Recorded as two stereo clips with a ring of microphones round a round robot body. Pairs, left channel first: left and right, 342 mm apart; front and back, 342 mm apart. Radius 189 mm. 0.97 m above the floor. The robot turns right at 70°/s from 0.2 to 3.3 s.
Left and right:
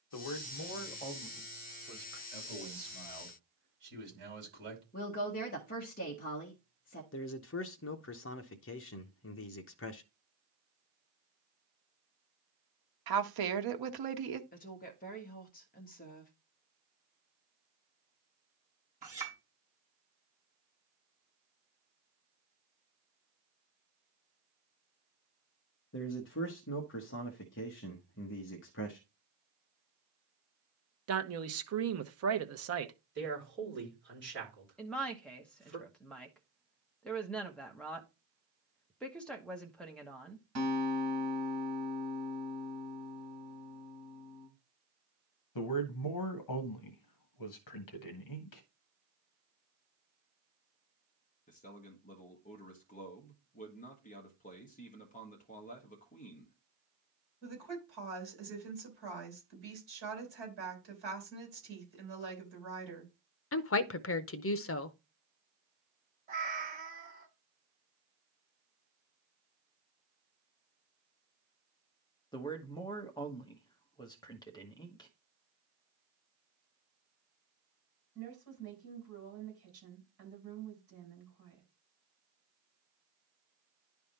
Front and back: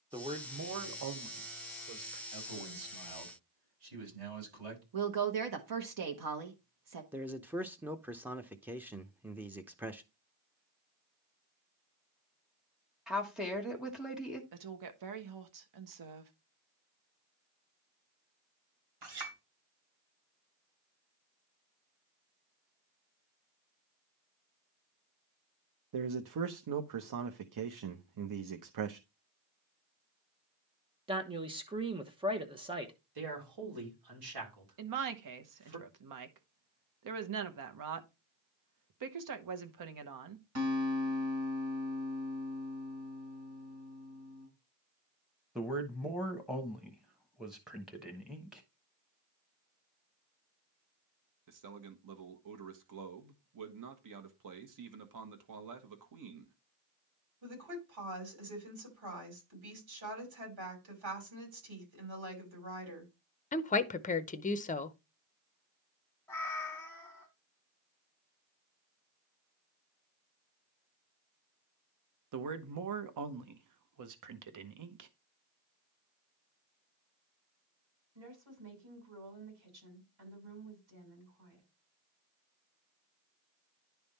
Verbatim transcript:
The word more only was Ethelwyn smiled. She was now as collected. We'll go there the first day, Polly, said. There is at first no personification in these expressions. How fared it with Lady It? It all get very hot and serve. There is at first no personification in these expressions. Dot nearly screamed with fright at the sight. They are wholly unshackled. In my case, interrupted For... Mike, there was none of that rot. Bickersteth wasn't putting it on. The word more only was printed in ink. This elegant little odorous globe would not be out of place even upon the toilette of a queen. With a quick pause, as if in surprise, the beast shot its head back to fasten its teeth in the leg of the rider. I'm quite prepared to do so. The word more only was printed in ink. Nurse was making gruel in the kitchen, and the room was dim and quiet.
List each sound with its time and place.
0.1 s a man speaking: 105° left, 1.3 m; by 2.2 s 115° right, 1.3 m
2.3 s a man speaking: 140° left, 6 m; by 4.8 s 150° right, 6 m
4.9 s a woman speaking: 155° left, 1.4 m
7.1 s a man speaking: 100° left, 0.7 m
13.1 s a woman speaking: 90° right, 1.2 m
14.5 s a woman speaking: 155° left, 1.2 m
19.0 s a clink: 160° right, 3.5 m
25.9 s a man speaking: 150° left, 0.9 m
31.1 s a man speaking: 110° right, 0.9 m
33.1 s a man speaking: 150° right, 4 m
34.8 s a woman speaking: 175° left, 1.1 m
40.5 s a guitar: 140° right, 5 m
45.5 s a man speaking: 90° left, 1.1 m
51.5 s a man speaking: 155° left, 1.5 m
57.4 s a woman speaking: 145° right, 5.5 m
63.5 s a woman speaking: 60° left, 0.7 m
66.3 s a cat meowing: 75° right, 0.9 m
72.3 s a man speaking: 165° left, 1.0 m
78.2 s a woman speaking: 145° right, 5.5 m